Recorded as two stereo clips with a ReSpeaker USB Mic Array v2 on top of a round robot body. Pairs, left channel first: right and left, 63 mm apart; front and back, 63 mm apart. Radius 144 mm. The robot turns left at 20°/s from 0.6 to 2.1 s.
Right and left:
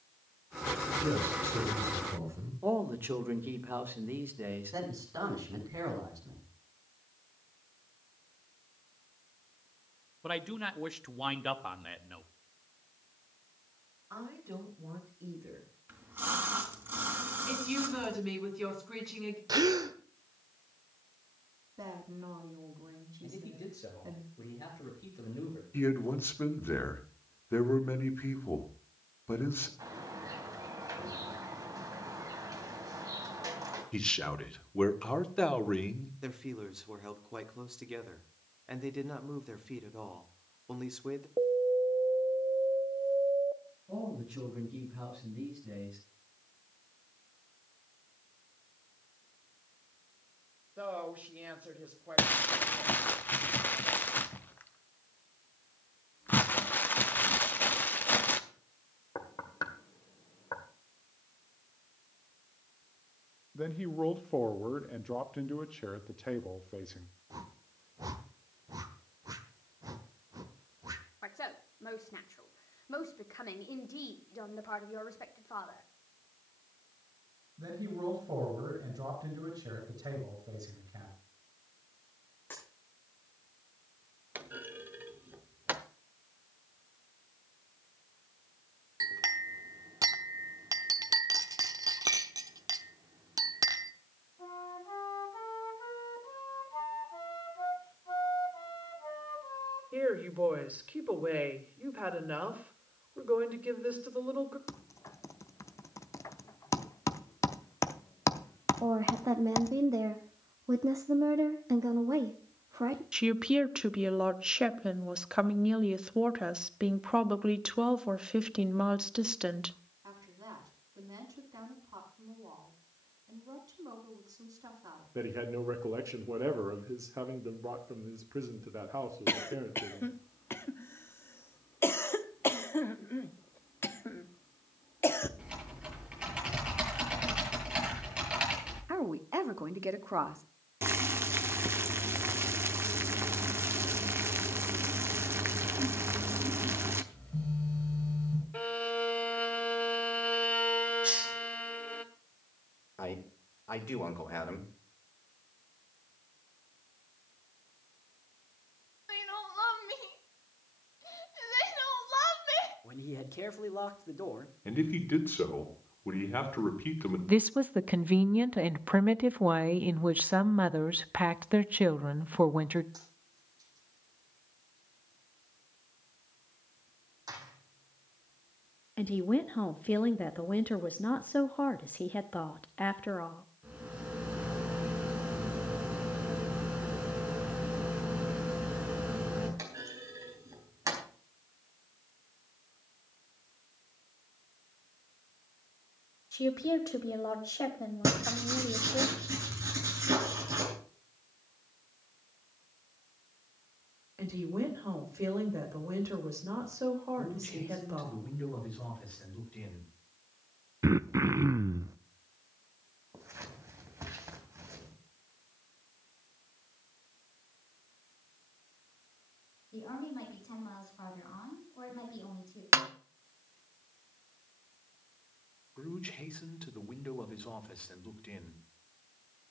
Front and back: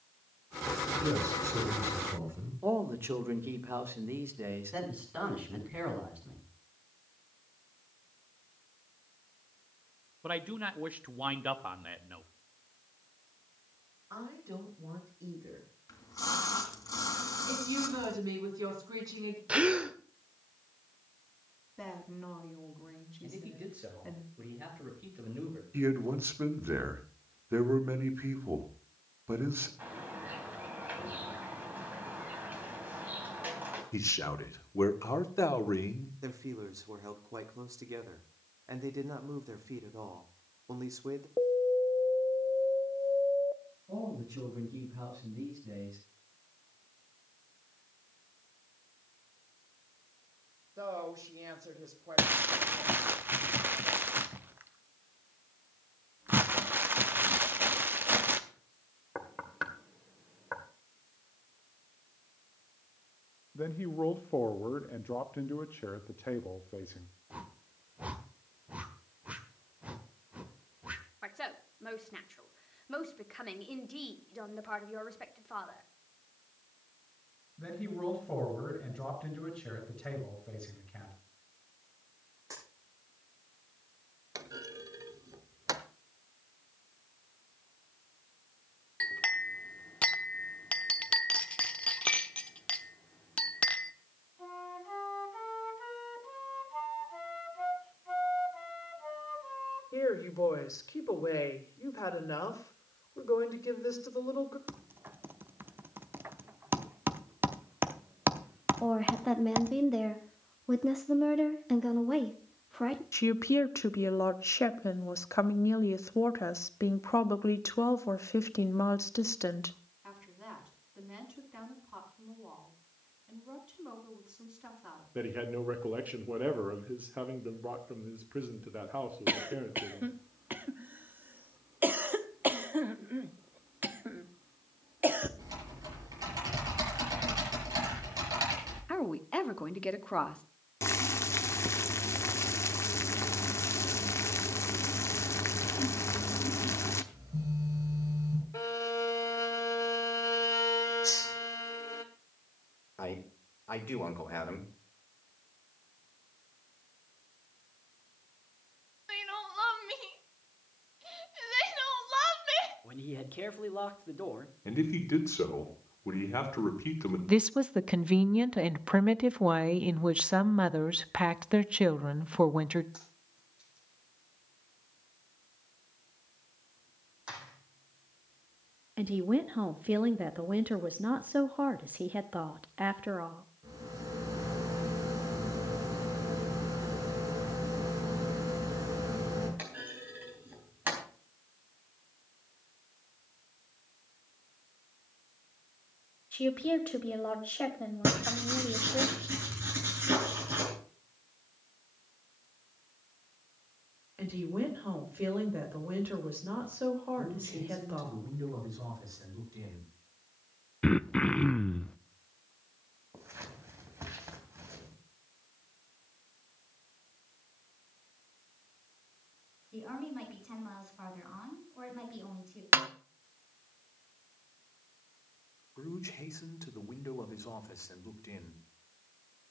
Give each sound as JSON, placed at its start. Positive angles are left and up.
{"t": 1.0, "sound": "a man speaking", "azimuth_deg": 155, "distance_m": 9.0}
{"t": 2.6, "sound": "a man speaking", "azimuth_deg": 140, "distance_m": 2.0}
{"t": 4.7, "sound": "a man speaking", "azimuth_deg": 115, "distance_m": 6.5}
{"t": 10.2, "sound": "a man speaking", "azimuth_deg": 165, "distance_m": 1.3}
{"t": 14.1, "sound": "a woman speaking", "azimuth_deg": 140, "distance_m": 9.5}
{"t": 15.9, "sound": "a splash", "azimuth_deg": 35, "distance_m": 2.0}
{"t": 17.4, "sound": "a woman speaking", "azimuth_deg": 175, "distance_m": 6.0}
{"t": 19.5, "sound": "a gasp", "azimuth_deg": 110, "distance_m": 0.9}
{"t": 21.8, "sound": "a woman speaking", "azimuth_deg": 90, "distance_m": 7.0}
{"t": 23.2, "sound": "a man speaking", "azimuth_deg": -115, "distance_m": 9.0}
{"t": 25.7, "sound": "a man speaking", "azimuth_deg": -135, "distance_m": 2.5}
{"t": 29.8, "sound": "a bird", "azimuth_deg": 120, "distance_m": 3.0}
{"t": 33.9, "sound": "a man speaking", "azimuth_deg": -15, "distance_m": 1.9}
{"t": 36.2, "sound": "a man speaking", "azimuth_deg": 170, "distance_m": 1.6}
{"t": 41.4, "sound": "an alarm", "azimuth_deg": 55, "distance_m": 0.8}
{"t": 43.9, "sound": "a man speaking", "azimuth_deg": 165, "distance_m": 8.0}
{"t": 50.8, "sound": "a woman speaking", "azimuth_deg": 155, "distance_m": 3.0}
{"t": 52.2, "sound": "crumpling", "azimuth_deg": -140, "distance_m": 1.1}
{"t": 59.1, "sound": "knocking", "azimuth_deg": -95, "distance_m": 2.0}
{"t": 63.5, "sound": "a man speaking", "azimuth_deg": -15, "distance_m": 1.0}
{"t": 67.3, "sound": "a whoosh", "azimuth_deg": 115, "distance_m": 1.5}
{"t": 71.2, "sound": "a woman speaking", "azimuth_deg": -85, "distance_m": 2.0}
{"t": 77.6, "sound": "a man speaking", "azimuth_deg": 75, "distance_m": 6.0}
{"t": 82.5, "sound": "a dropped coin", "azimuth_deg": -145, "distance_m": 9.5}
{"t": 84.3, "sound": "a clunk", "azimuth_deg": 155, "distance_m": 0.8}
{"t": 89.0, "sound": "a clink", "azimuth_deg": 70, "distance_m": 1.0}
{"t": 94.4, "sound": "a flute", "azimuth_deg": -90, "distance_m": 3.5}
{"t": 99.9, "sound": "a woman speaking", "azimuth_deg": 25, "distance_m": 2.5}
{"t": 104.7, "sound": "typing on a keyboard", "azimuth_deg": -125, "distance_m": 0.8}
{"t": 108.8, "sound": "a woman speaking", "azimuth_deg": 95, "distance_m": 1.0}
{"t": 113.1, "sound": "a woman speaking", "azimuth_deg": 15, "distance_m": 1.1}
{"t": 120.0, "sound": "a woman speaking", "azimuth_deg": 105, "distance_m": 7.0}
{"t": 125.2, "sound": "a man speaking", "azimuth_deg": 120, "distance_m": 1.6}
{"t": 129.3, "sound": "a cough", "azimuth_deg": -130, "distance_m": 1.3}
{"t": 135.4, "sound": "typing on a keyboard", "azimuth_deg": 165, "distance_m": 9.0}
{"t": 138.9, "sound": "a woman speaking", "azimuth_deg": 70, "distance_m": 1.3}
{"t": 140.8, "sound": "boiling", "azimuth_deg": 40, "distance_m": 1.0}
{"t": 147.1, "sound": "a phone buzzing", "azimuth_deg": -155, "distance_m": 10.0}
{"t": 148.5, "sound": "a violin", "azimuth_deg": -25, "distance_m": 1.9}
{"t": 151.0, "sound": "a hiss", "azimuth_deg": 20, "distance_m": 2.5}
{"t": 153.0, "sound": "a man speaking", "azimuth_deg": -50, "distance_m": 2.5}
{"t": 159.1, "sound": "crying", "azimuth_deg": -95, "distance_m": 1.5}
{"t": 162.8, "sound": "a man speaking", "azimuth_deg": -55, "distance_m": 1.8}
{"t": 164.7, "sound": "a man speaking", "azimuth_deg": -35, "distance_m": 2.0}
{"t": 167.3, "sound": "a woman speaking", "azimuth_deg": 125, "distance_m": 0.8}
{"t": 172.9, "sound": "a dropped coin", "azimuth_deg": 110, "distance_m": 6.0}
{"t": 179.0, "sound": "a woman speaking", "azimuth_deg": -135, "distance_m": 1.1}
{"t": 183.6, "sound": "a rattle", "azimuth_deg": 160, "distance_m": 7.5}
{"t": 189.6, "sound": "a clunk", "azimuth_deg": 125, "distance_m": 4.5}
{"t": 196.3, "sound": "a woman speaking", "azimuth_deg": -65, "distance_m": 3.5}
{"t": 198.0, "sound": "writing", "azimuth_deg": 130, "distance_m": 5.5}
{"t": 204.2, "sound": "a woman speaking", "azimuth_deg": 125, "distance_m": 3.0}
{"t": 207.2, "sound": "a man speaking", "azimuth_deg": -160, "distance_m": 7.0}
{"t": 210.8, "sound": "throat clearing", "azimuth_deg": 75, "distance_m": 0.6}
{"t": 213.1, "sound": "scissors", "azimuth_deg": 135, "distance_m": 2.5}
{"t": 219.7, "sound": "a woman speaking", "azimuth_deg": -95, "distance_m": 8.0}
{"t": 222.7, "sound": "a snare drum", "azimuth_deg": 135, "distance_m": 0.9}
{"t": 225.8, "sound": "a man speaking", "azimuth_deg": -20, "distance_m": 2.0}